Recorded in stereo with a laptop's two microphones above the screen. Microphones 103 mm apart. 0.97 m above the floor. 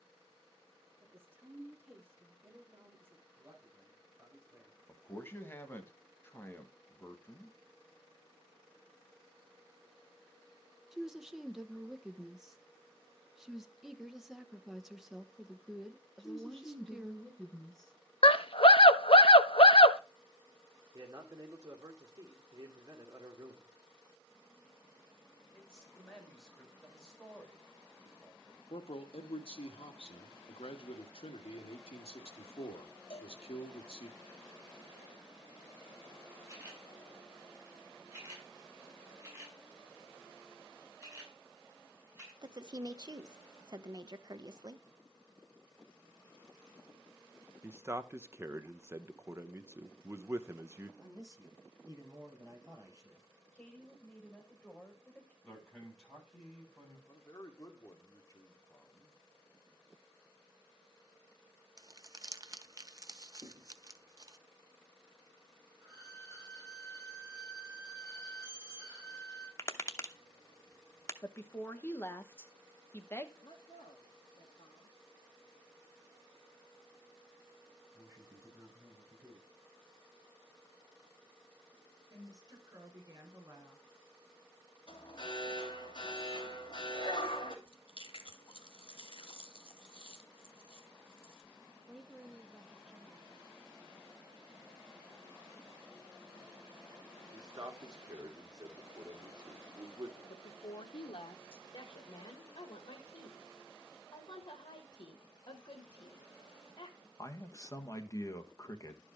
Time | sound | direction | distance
1.0 | a woman speaking | 20° right (ahead or behind) | 2 m
3.4 | a man speaking | 20° right (ahead or behind) | 9 m
4.9 | a man speaking | 25° left (ahead or behind) | 1.1 m
10.9 | a woman speaking | 5° right (ahead or behind) | 0.9 m
16.2 | a woman speaking | centre (ahead or behind) | 8.5 m
18.2 | a scream | 65° left (ahead or behind) | 0.8 m
20.9 | a man speaking | 35° right (ahead or behind) | 3 m
25.5 | a man speaking | 5° left (ahead or behind) | 5 m
28.7 | a man speaking | 70° left (ahead or behind) | 1.4 m
33.1 | a cowbell | 70° left (ahead or behind) | 2.5 m
36.5 | a camera shutter | 25° right (ahead or behind) | 5.5 m
42.4 | a woman speaking | 40° right (ahead or behind) | 0.8 m
47.6 | a man speaking | 25° right (ahead or behind) | 0.7 m
51.0 | a man speaking | 30° right (ahead or behind) | 7.5 m
53.5 | a woman speaking | 10° left (ahead or behind) | 5.5 m
55.4 | a man speaking | centre (ahead or behind) | 7.5 m
57.1 | a man speaking | 30° left (ahead or behind) | 2.5 m
61.8 | crumpling | 40° right (ahead or behind) | 0.5 m
63.4 | a thud | centre (ahead or behind) | 7.5 m
65.8 | a violin | 25° right (ahead or behind) | 6.5 m
69.6 | tapping | 30° left (ahead or behind) | 0.8 m
71.2 | a woman speaking | 25° left (ahead or behind) | 1.1 m
73.4 | a man speaking | 55° left (ahead or behind) | 2.5 m
77.9 | a man speaking | 25° right (ahead or behind) | 7 m
82.1 | a woman speaking | 35° right (ahead or behind) | 4.5 m
84.9 | an alarm | 50° left (ahead or behind) | 3 m
87.7 | chewing | 60° left (ahead or behind) | 1.2 m
91.9 | a woman speaking | 5° right (ahead or behind) | 1.4 m
97.3 | a man speaking | 45° right (ahead or behind) | 2.5 m
100.3 | a woman speaking | 60° left (ahead or behind) | 1.0 m
101.7 | a woman speaking | 55° left (ahead or behind) | 1.3 m
107.2 | a man speaking | 35° left (ahead or behind) | 1.3 m